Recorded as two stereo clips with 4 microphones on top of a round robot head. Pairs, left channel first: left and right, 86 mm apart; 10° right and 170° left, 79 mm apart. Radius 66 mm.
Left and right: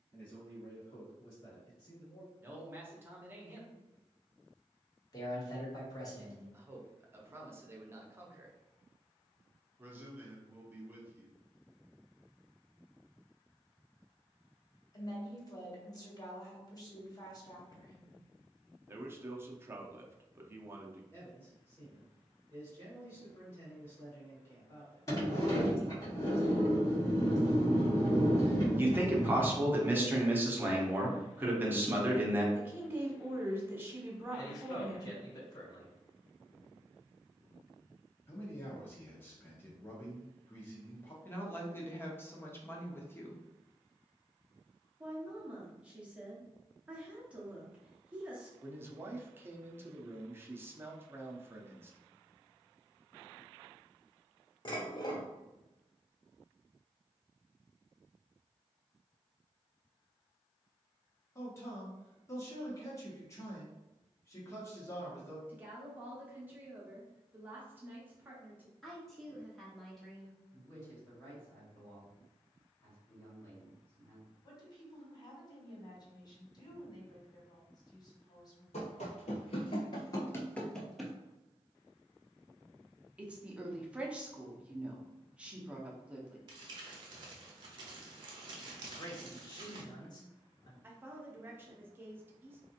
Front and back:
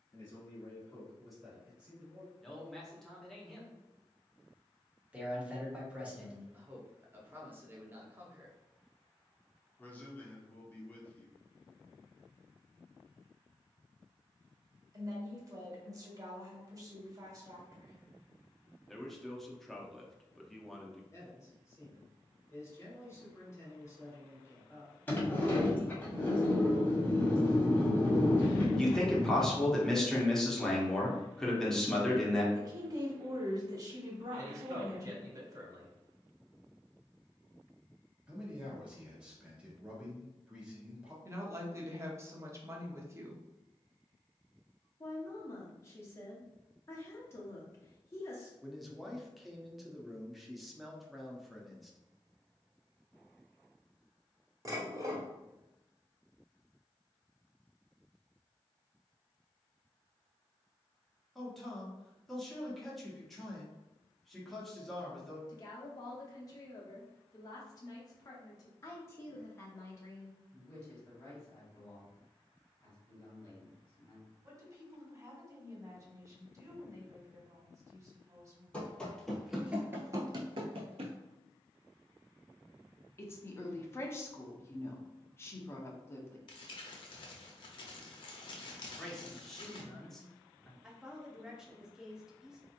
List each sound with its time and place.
0.1 s a man speaking: 20° left, 1.6 m; by 2.3 s 125° left, 1.8 m
2.4 s a man speaking: 90° right, 1.0 m
5.1 s a man speaking: 105° left, 1.5 m
6.5 s a man speaking: 140° right, 0.9 m
9.8 s a man speaking: 55° right, 1.0 m
14.9 s a woman speaking: 130° left, 1.6 m
18.9 s a man speaking: 95° right, 0.6 m
21.1 s a man speaking: 35° left, 2.0 m
25.1 s a sliding door: 55° left, 1.8 m
28.8 s a man speaking: 85° right, 1.0 m
32.5 s a woman speaking: 155° right, 1.3 m
34.4 s a man speaking: 130° left, 1.6 m
38.3 s a man speaking: 115° left, 0.9 m
41.2 s a woman speaking: 140° left, 0.9 m
45.0 s a woman speaking: 25° right, 0.9 m
48.6 s a man speaking: 105° right, 0.6 m
54.6 s dishes clattering: 125° left, 1.4 m
61.4 s a man speaking: 80° left, 1.2 m
65.5 s a woman speaking: 25° right, 1.0 m
68.8 s a woman speaking: 5° left, 0.8 m
70.5 s a man speaking: 50° left, 1.8 m
74.4 s a woman speaking: 125° left, 1.8 m
78.7 s running footsteps: 65° left, 1.1 m; by 81.2 s 175° right, 1.0 m
83.2 s a woman speaking: 25° right, 0.7 m
86.5 s crumpling: 45° right, 0.6 m
88.8 s a man speaking: 75° left, 1.2 m
90.8 s a woman speaking: 115° right, 0.9 m